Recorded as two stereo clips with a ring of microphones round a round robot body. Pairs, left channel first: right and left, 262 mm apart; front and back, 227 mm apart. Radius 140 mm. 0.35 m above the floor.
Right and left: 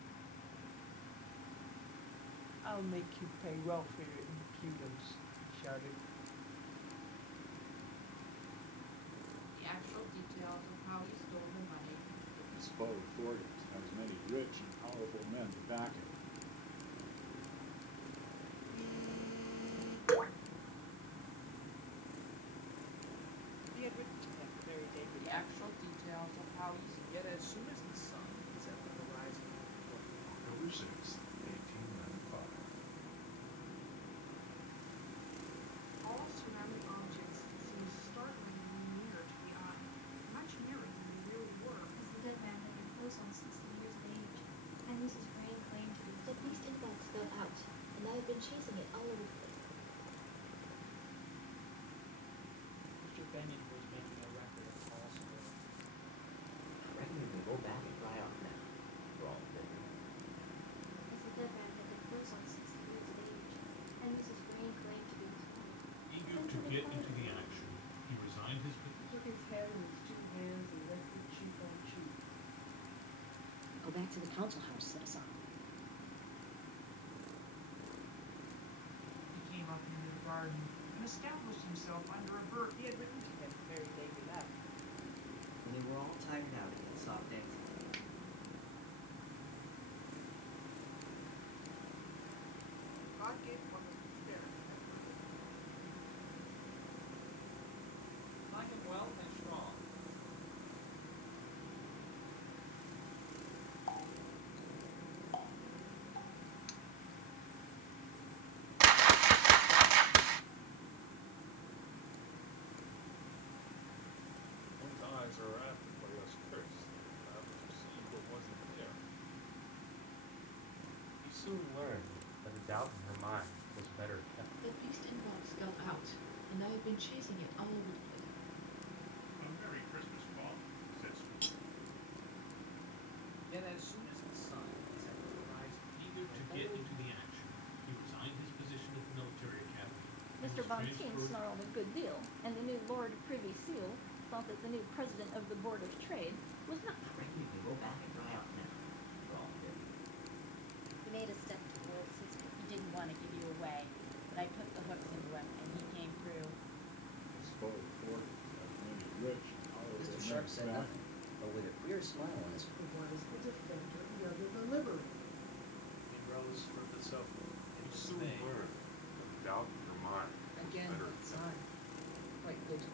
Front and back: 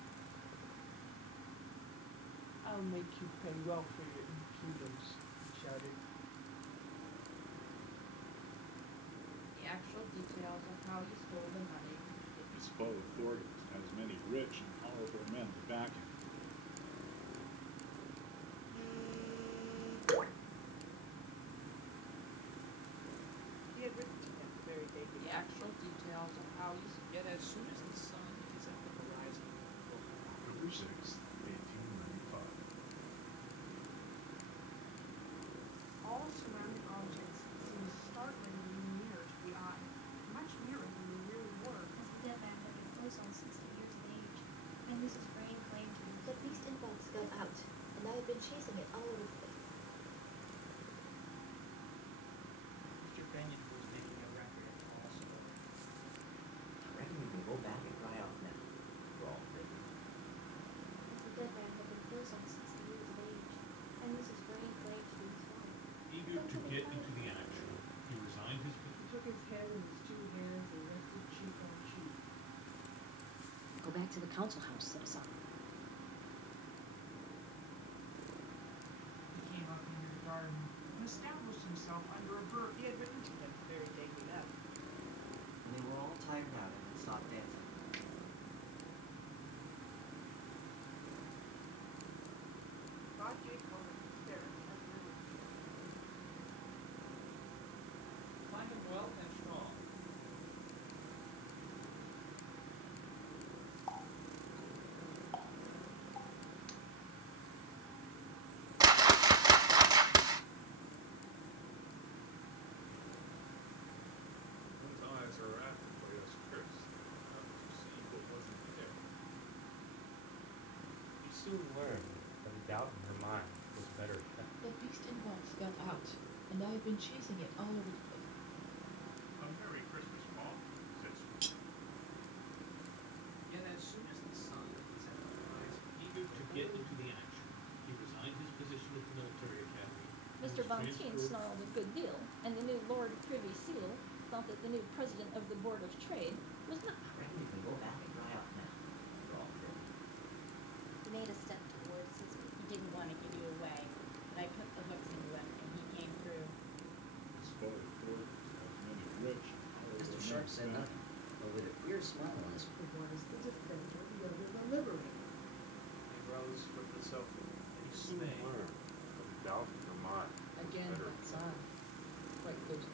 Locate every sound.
2.6 s a woman speaking: 5° right, 1.0 m
9.5 s a woman speaking: 75° right, 2.5 m
12.5 s a man speaking: 155° left, 1.0 m
18.7 s a phone buzzing: 115° right, 1.3 m
20.1 s dripping: 170° right, 0.8 m
23.8 s a woman speaking: 120° right, 0.8 m
25.2 s a woman speaking: 35° right, 1.3 m
27.1 s a man speaking: 160° right, 1.0 m
30.2 s a man speaking: 125° right, 3 m
36.0 s a woman speaking: 95° right, 2.5 m
42.0 s a woman speaking: 120° right, 3.5 m
46.3 s a woman speaking: 115° left, 1.5 m
53.0 s a man speaking: 165° left, 2.5 m
56.8 s a man speaking: 75° right, 1.2 m
61.1 s a woman speaking: 110° right, 1.4 m
66.1 s a man speaking: 95° right, 3 m
69.0 s a woman speaking: 135° right, 1.6 m
73.8 s a man speaking: 130° left, 0.9 m
79.3 s a woman speaking: 90° right, 3.5 m
82.8 s a woman speaking: 165° right, 1.2 m
85.6 s a man speaking: 135° right, 3 m
87.9 s a finger snap: straight behind, 2.5 m
93.2 s a woman speaking: 85° right, 1.3 m
98.5 s a man speaking: 120° right, 2 m
103.9 s a running tap: 85° right, 0.6 m
108.8 s a whoosh: 105° left, 0.6 m
114.8 s a man speaking: 155° right, 1.4 m
121.2 s a man speaking: 165° left, 1.6 m
124.6 s a woman speaking: 70° right, 2.5 m
129.4 s a man speaking: 100° right, 3.5 m
131.4 s cutlery clinking: 170° right, 0.6 m
133.5 s a man speaking: 170° right, 2.5 m
136.0 s a man speaking: 115° right, 4 m
140.4 s a woman speaking: 165° right, 0.9 m
147.0 s a man speaking: 115° right, 2.5 m
151.1 s a woman speaking: 115° right, 1.2 m
152.6 s a woman speaking: 10° right, 0.9 m
157.3 s a man speaking: 165° right, 1.2 m
160.0 s a man speaking: 160° right, 1.9 m
162.8 s a woman speaking: 125° right, 3.5 m
166.1 s a man speaking: 75° right, 1.5 m
167.8 s a man speaking: 115° right, 1.2 m
170.6 s a woman speaking: 120° right, 1.8 m